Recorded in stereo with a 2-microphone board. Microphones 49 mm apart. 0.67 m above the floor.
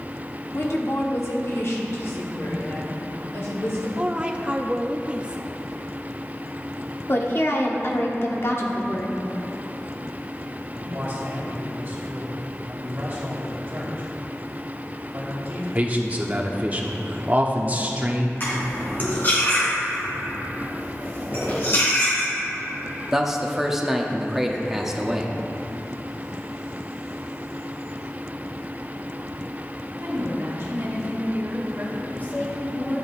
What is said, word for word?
Winterbourne was impatient to see her again, and he whispered, "All right, I will, yes." But here I am uttering demagogical words. Patience of that official, often strained. Thus the first night in the crater passed away.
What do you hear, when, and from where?
0.5 s a woman speaking: 55° left (ahead or behind), 1.6 m; by 3.9 s 50° left (ahead or behind), 4 m
4.0 s a woman speaking: 20° right (ahead or behind), 0.5 m
7.1 s a woman speaking: 55° left (ahead or behind), 1.4 m
10.8 s a man speaking: 45° right (ahead or behind), 2.5 m
15.8 s a man speaking: 30° right (ahead or behind), 1.1 m
18.4 s cutlery clinking: 40° left (ahead or behind), 3.5 m
23.1 s a man speaking: 5° right (ahead or behind), 1.1 m
30.0 s a woman speaking: 55° right (ahead or behind), 3 m
32.0 s a woman speaking: 35° left (ahead or behind), 3 m